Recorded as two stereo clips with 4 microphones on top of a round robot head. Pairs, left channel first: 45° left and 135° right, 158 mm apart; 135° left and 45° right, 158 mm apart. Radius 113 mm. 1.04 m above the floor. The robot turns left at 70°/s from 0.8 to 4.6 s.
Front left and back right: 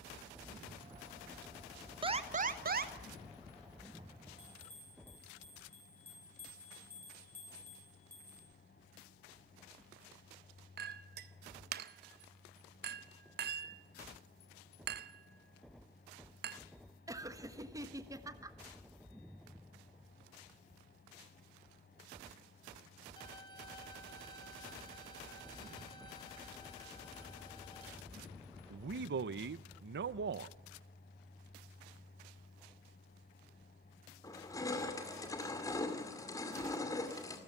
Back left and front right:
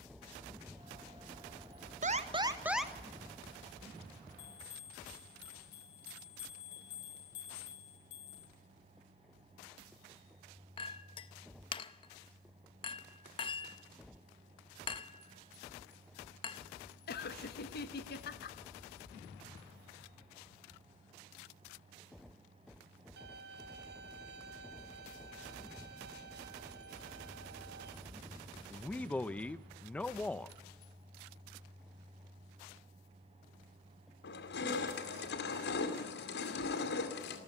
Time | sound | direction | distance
2.0 | an alarm | 80° right | 1.5 m
4.4 | a bell | 140° left | 6.5 m
10.8 | a clink | 165° right | 0.5 m
17.1 | laughter | 155° left | 1.3 m
23.2 | a violin | 20° right | 2 m
28.7 | a man speaking | 145° right | 0.6 m
34.2 | crushing | 115° left | 2.5 m